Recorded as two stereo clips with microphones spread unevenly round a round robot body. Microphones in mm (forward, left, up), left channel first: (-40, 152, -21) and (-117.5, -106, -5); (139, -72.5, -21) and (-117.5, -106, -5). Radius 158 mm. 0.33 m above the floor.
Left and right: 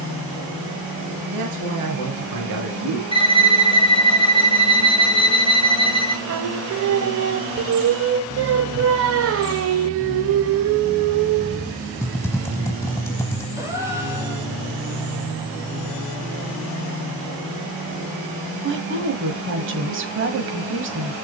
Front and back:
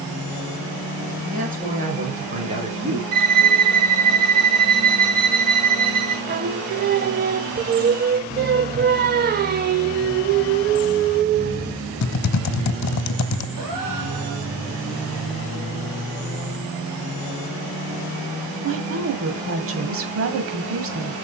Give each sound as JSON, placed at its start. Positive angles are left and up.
{"t": 1.2, "sound": "a man speaking", "azimuth_deg": -115, "distance_m": 5.5}
{"t": 3.1, "sound": "a violin", "azimuth_deg": 135, "distance_m": 1.8}
{"t": 6.3, "sound": "singing", "azimuth_deg": -125, "distance_m": 0.5}
{"t": 12.0, "sound": "typing on a keyboard", "azimuth_deg": -10, "distance_m": 0.6}
{"t": 13.6, "sound": "a gasp", "azimuth_deg": 175, "distance_m": 2.5}
{"t": 18.6, "sound": "a woman speaking", "azimuth_deg": -145, "distance_m": 2.0}